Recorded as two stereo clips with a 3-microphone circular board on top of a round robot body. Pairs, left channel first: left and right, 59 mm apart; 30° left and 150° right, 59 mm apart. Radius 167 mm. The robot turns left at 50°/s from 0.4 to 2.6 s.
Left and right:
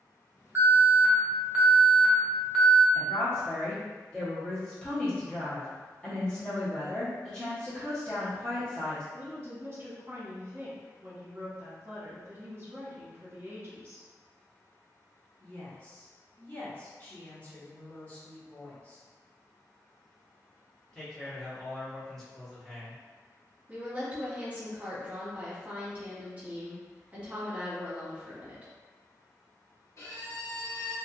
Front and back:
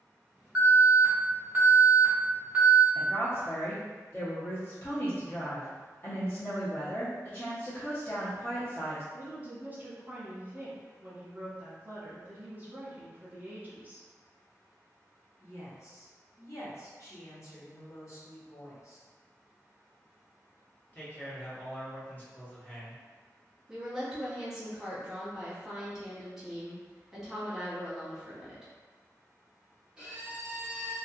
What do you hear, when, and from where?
0.6 s an alarm: 100° right, 1.4 m; by 2.9 s 160° left, 1.4 m
3.0 s a woman speaking: 30° left, 1.1 m
9.1 s a woman speaking: 105° right, 1.2 m
15.4 s a woman speaking: 30° left, 1.3 m
20.9 s a man speaking: 10° left, 1.4 m
23.7 s a woman speaking: 80° right, 1.4 m
30.0 s a violin: 135° left, 0.9 m